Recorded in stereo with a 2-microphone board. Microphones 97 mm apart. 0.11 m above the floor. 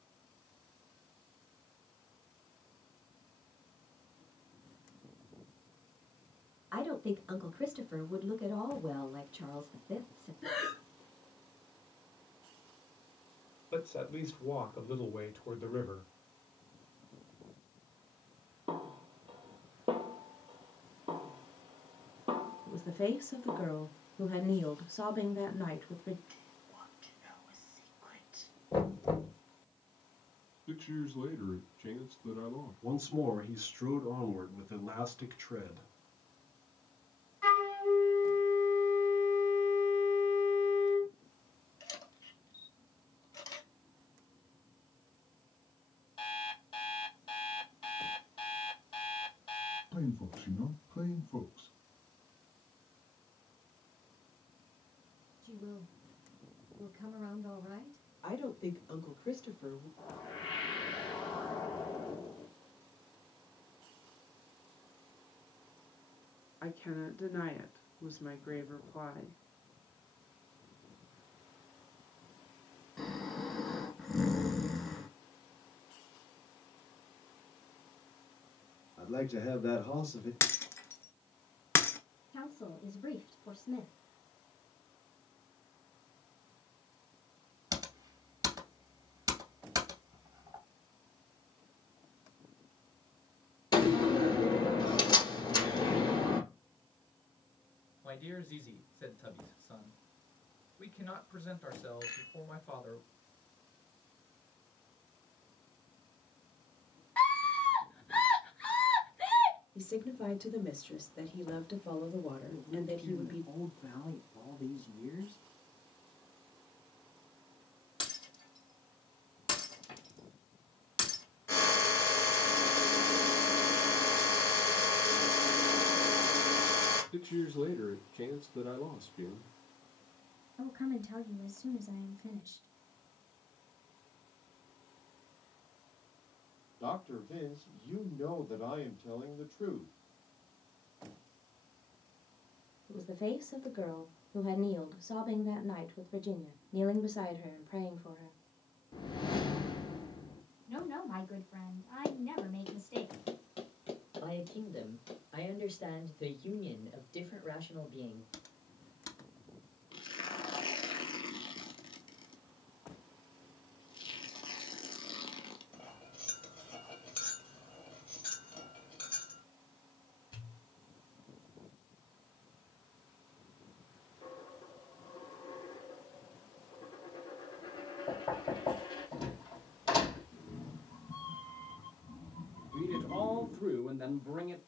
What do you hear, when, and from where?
6.7 s a woman speaking: 15° right (ahead or behind), 1.1 m
10.4 s breathing: 5° left (ahead or behind), 1.9 m
13.7 s a man speaking: 25° left (ahead or behind), 3 m
18.7 s a snare drum: 70° right (ahead or behind), 0.6 m
22.7 s a woman speaking: 20° left (ahead or behind), 1.2 m
26.3 s whispering: 15° right (ahead or behind), 1.1 m
28.7 s knocking: 40° left (ahead or behind), 2.5 m
30.7 s a man speaking: 25° left (ahead or behind), 3 m
32.8 s a man speaking: 25° right (ahead or behind), 1.3 m
37.4 s a flute: 15° left (ahead or behind), 1.9 m
41.8 s a camera shutter: 35° left (ahead or behind), 1.5 m
46.2 s an alarm clock: 60° left (ahead or behind), 1.7 m
49.9 s a man speaking: 25° left (ahead or behind), 3 m
55.4 s a woman speaking: 30° right (ahead or behind), 1.7 m
58.2 s a woman speaking: 35° left (ahead or behind), 2 m
60.0 s a whoosh: 40° left (ahead or behind), 2.5 m
66.6 s a woman speaking: 20° left (ahead or behind), 1.1 m
73.0 s snoring: centre (ahead or behind), 0.8 m
79.0 s a man speaking: 30° left (ahead or behind), 2.5 m
80.4 s breaking glass: 25° left (ahead or behind), 0.7 m
82.3 s a woman speaking: 40° left (ahead or behind), 1.8 m
87.7 s typing on a keyboard: 35° right (ahead or behind), 1.4 m
93.7 s a door slam: 40° left (ahead or behind), 1.7 m
98.0 s a man speaking: 15° left (ahead or behind), 1.3 m
102.0 s a rattle: 40° left (ahead or behind), 0.7 m
107.2 s a scream: 15° left (ahead or behind), 1.5 m
109.8 s a woman speaking: 10° left (ahead or behind), 1.6 m
112.4 s a man speaking: 15° left (ahead or behind), 1.9 m
118.0 s breaking glass: 55° left (ahead or behind), 2.5 m
121.5 s a drill: 25° left (ahead or behind), 1.8 m
127.1 s a man speaking: 50° left (ahead or behind), 2 m
130.6 s a woman speaking: 30° right (ahead or behind), 1.2 m
136.8 s a man speaking: 35° left (ahead or behind), 2 m
142.9 s a woman speaking: 45° left (ahead or behind), 1.6 m
148.9 s a whoosh: 50° left (ahead or behind), 0.7 m
150.7 s a woman speaking: 30° left (ahead or behind), 2 m
152.1 s running footsteps: 60° left (ahead or behind), 0.5 m; by 155.2 s 65° left (ahead or behind), 2.5 m
154.2 s a man speaking: 40° left (ahead or behind), 1.9 m
158.3 s typing on a keyboard: 30° left (ahead or behind), 0.7 m
159.9 s tearing paper: 55° left (ahead or behind), 0.5 m
165.7 s cutlery clinking: 20° left (ahead or behind), 1.8 m
170.3 s a pop: 45° left (ahead or behind), 2 m
174.2 s a dropped coin: 50° left (ahead or behind), 1.1 m
178.1 s knocking: 50° left (ahead or behind), 2.5 m
180.3 s a cat meowing: 30° left (ahead or behind), 1.0 m
182.7 s a man speaking: 10° right (ahead or behind), 1.2 m